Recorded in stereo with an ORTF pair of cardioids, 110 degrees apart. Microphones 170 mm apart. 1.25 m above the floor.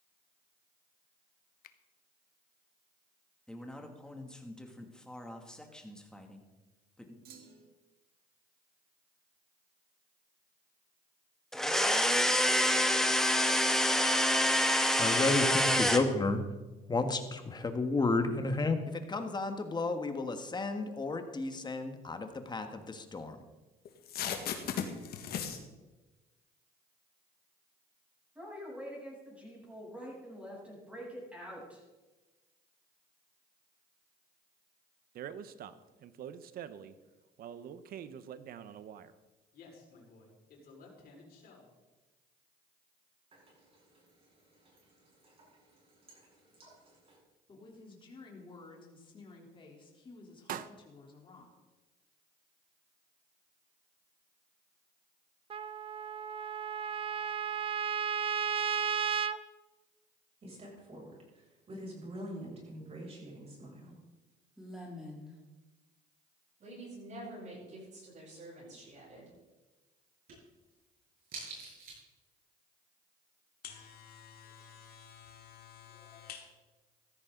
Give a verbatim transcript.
They were not opponents from different far-off sections fighting, but... I really think the governor wants to have a word in a hand. If it comes on to blow, we will ascend or descend out of the path of the storm. Throw your weight against the G-pole right and left and break it out. There it was stopped and floated steadily while a little cage was let down on a wire. Yes, my boy, it's a left-handed shell. But with his jeering words and sneering face, he was as hard to her as a rock. He stepped forward with his brilliant, ingratiating smile. Lemon. Ladies never make gifts to their servants, she added.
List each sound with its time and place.
1.6 s a finger snap: 60° left, 1.0 m
3.5 s a man speaking: 5° left, 2.5 m
7.2 s a clunk: 65° right, 1.9 m
11.5 s a blender: 5° left, 1.4 m
15.0 s a man speaking: 25° left, 1.6 m
18.9 s a man speaking: 25° left, 1.6 m
23.9 s tape being pulled: 70° left, 1.8 m
28.4 s a woman speaking: 10° right, 8.5 m
35.1 s a man speaking: 65° right, 1.0 m
39.5 s a man speaking: 65° left, 5 m
43.3 s a running tap: 35° right, 8 m
47.5 s a woman speaking: 30° left, 3.5 m
50.5 s a pop: 55° right, 0.7 m
55.5 s a trumpet: 35° right, 0.6 m
60.4 s a woman speaking: 35° right, 7 m
64.6 s a woman speaking: 5° right, 3 m
66.6 s a woman speaking: 50° right, 9 m
70.3 s a crack: 55° right, 7.5 m
73.6 s a buzzer: 65° left, 2 m